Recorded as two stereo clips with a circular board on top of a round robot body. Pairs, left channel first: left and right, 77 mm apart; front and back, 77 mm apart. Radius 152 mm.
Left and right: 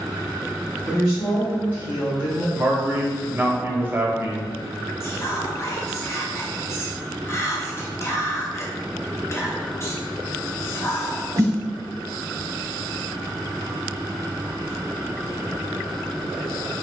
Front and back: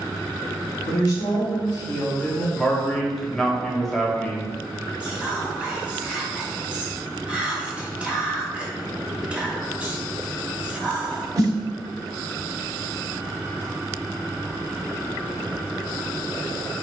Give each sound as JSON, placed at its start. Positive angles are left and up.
{"t": 0.9, "sound": "a woman speaking", "azimuth_deg": 20, "distance_m": 1.7}
{"t": 2.5, "sound": "a man speaking", "azimuth_deg": -80, "distance_m": 1.3}
{"t": 5.0, "sound": "whispering", "azimuth_deg": 115, "distance_m": 1.6}
{"t": 11.4, "sound": "a snare drum", "azimuth_deg": -135, "distance_m": 1.3}